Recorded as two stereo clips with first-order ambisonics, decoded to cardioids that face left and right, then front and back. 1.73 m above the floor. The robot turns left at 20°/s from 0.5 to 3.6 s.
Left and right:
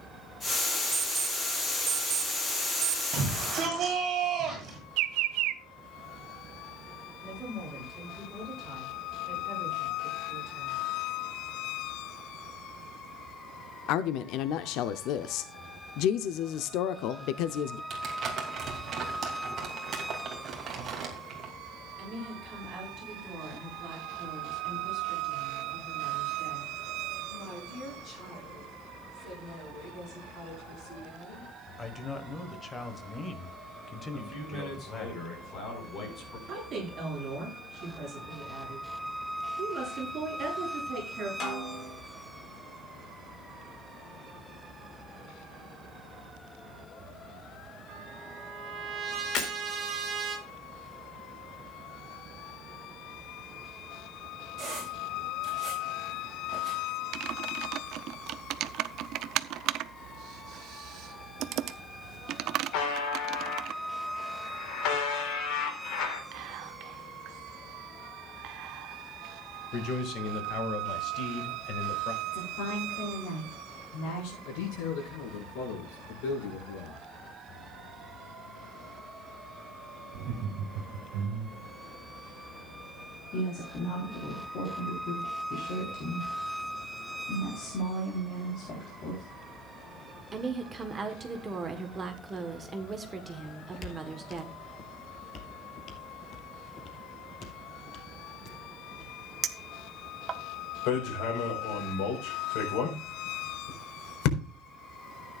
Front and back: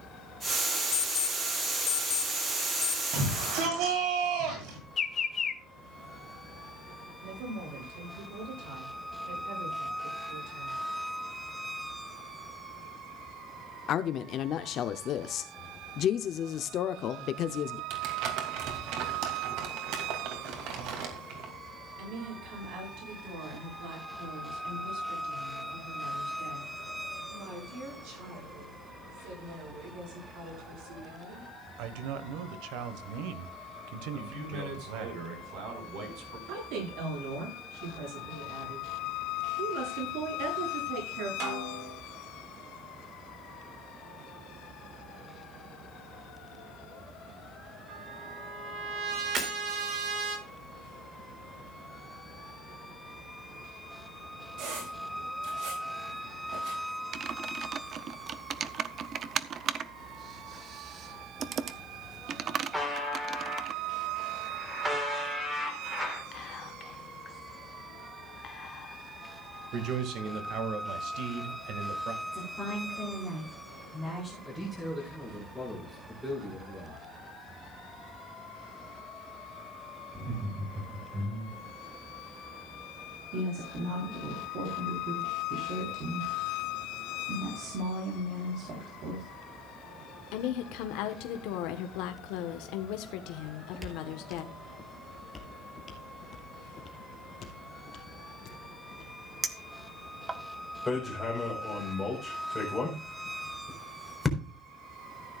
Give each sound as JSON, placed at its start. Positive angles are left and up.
{"t": 0.9, "sound": "an alarm clock", "azimuth_deg": -25, "distance_m": 2.0}
{"t": 3.1, "sound": "a shout", "azimuth_deg": -140, "distance_m": 9.5}
{"t": 5.0, "sound": "a bird", "azimuth_deg": -65, "distance_m": 1.0}
{"t": 7.2, "sound": "a woman speaking", "azimuth_deg": -175, "distance_m": 7.0}
{"t": 13.9, "sound": "a woman speaking", "azimuth_deg": 55, "distance_m": 0.7}
{"t": 17.9, "sound": "crumpling", "azimuth_deg": -150, "distance_m": 2.5}
{"t": 22.0, "sound": "a woman speaking", "azimuth_deg": -155, "distance_m": 8.0}
{"t": 27.3, "sound": "a woman speaking", "azimuth_deg": 155, "distance_m": 9.0}
{"t": 31.8, "sound": "a man speaking", "azimuth_deg": 165, "distance_m": 1.4}
{"t": 34.1, "sound": "a man speaking", "azimuth_deg": 145, "distance_m": 4.5}
{"t": 36.5, "sound": "a woman speaking", "azimuth_deg": -160, "distance_m": 8.5}
{"t": 41.4, "sound": "a snare drum", "azimuth_deg": 145, "distance_m": 4.0}
{"t": 47.9, "sound": "a trumpet", "azimuth_deg": -145, "distance_m": 8.0}
{"t": 49.4, "sound": "breaking glass", "azimuth_deg": 125, "distance_m": 3.5}
{"t": 54.6, "sound": "a squeak", "azimuth_deg": -155, "distance_m": 7.0}
{"t": 57.1, "sound": "typing on a keyboard", "azimuth_deg": -125, "distance_m": 0.6}
{"t": 62.7, "sound": "a buzzer", "azimuth_deg": 100, "distance_m": 3.0}
{"t": 66.3, "sound": "whispering", "azimuth_deg": -55, "distance_m": 1.1}
{"t": 69.7, "sound": "a man speaking", "azimuth_deg": 135, "distance_m": 2.0}
{"t": 72.2, "sound": "a woman speaking", "azimuth_deg": 95, "distance_m": 4.5}
{"t": 74.5, "sound": "a man speaking", "azimuth_deg": 95, "distance_m": 6.5}
{"t": 80.1, "sound": "laughter", "azimuth_deg": -110, "distance_m": 2.5}
{"t": 83.3, "sound": "a woman speaking", "azimuth_deg": 135, "distance_m": 4.0}
{"t": 90.3, "sound": "a woman speaking", "azimuth_deg": -20, "distance_m": 1.3}
{"t": 93.4, "sound": "footsteps", "azimuth_deg": 130, "distance_m": 1.9}
{"t": 99.4, "sound": "a clink", "azimuth_deg": -120, "distance_m": 0.8}
{"t": 100.9, "sound": "hammering", "azimuth_deg": 85, "distance_m": 4.0}